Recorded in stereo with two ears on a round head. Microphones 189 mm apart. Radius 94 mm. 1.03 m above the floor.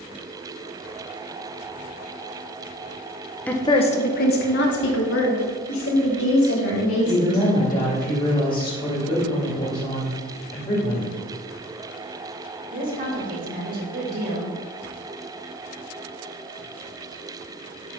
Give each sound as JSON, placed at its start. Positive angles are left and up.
{"t": 3.5, "sound": "a woman speaking", "side_deg": 10, "distance_m": 0.7}
{"t": 7.0, "sound": "a woman speaking", "side_deg": 25, "distance_m": 2.5}
{"t": 12.7, "sound": "a woman speaking", "side_deg": -45, "distance_m": 2.5}